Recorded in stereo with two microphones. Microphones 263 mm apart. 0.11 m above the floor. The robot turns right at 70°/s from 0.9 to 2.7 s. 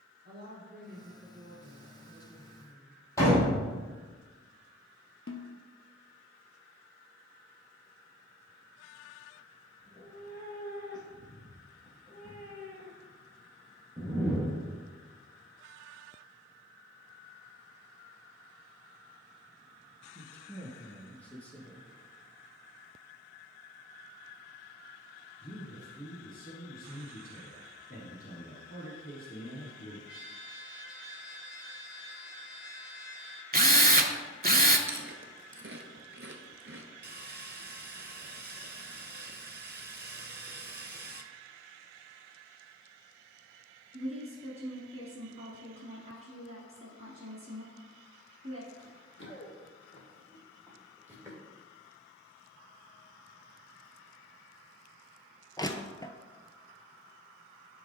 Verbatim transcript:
You will free the Silver Seas Retail and tell me a harder case than last week. We expect Jimmy Pearson called here tonight after you left, said Aunt Jemison. With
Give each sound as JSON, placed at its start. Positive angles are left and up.
{"t": 0.2, "sound": "a woman speaking", "azimuth_deg": -75, "distance_m": 1.9}
{"t": 3.2, "sound": "a door slam", "side_deg": 10, "distance_m": 3.0}
{"t": 5.3, "sound": "a snare drum", "side_deg": 55, "distance_m": 0.8}
{"t": 9.8, "sound": "a cat meowing", "side_deg": 15, "distance_m": 2.0}
{"t": 14.0, "sound": "a whoosh", "side_deg": -5, "distance_m": 1.3}
{"t": 20.1, "sound": "a man speaking", "side_deg": 5, "distance_m": 1.6}
{"t": 25.4, "sound": "a man speaking", "side_deg": 35, "distance_m": 1.5}
{"t": 30.1, "sound": "a trumpet", "side_deg": 55, "distance_m": 0.8}
{"t": 33.5, "sound": "a drill", "side_deg": -35, "distance_m": 0.5}
{"t": 34.9, "sound": "chewing", "side_deg": -50, "distance_m": 0.8}
{"t": 37.0, "sound": "sawing", "side_deg": -40, "distance_m": 0.5}
{"t": 43.9, "sound": "a woman speaking", "side_deg": -25, "distance_m": 1.5}
{"t": 48.8, "sound": "running footsteps", "side_deg": 55, "distance_m": 2.5}
{"t": 55.6, "sound": "crushing", "side_deg": 15, "distance_m": 0.6}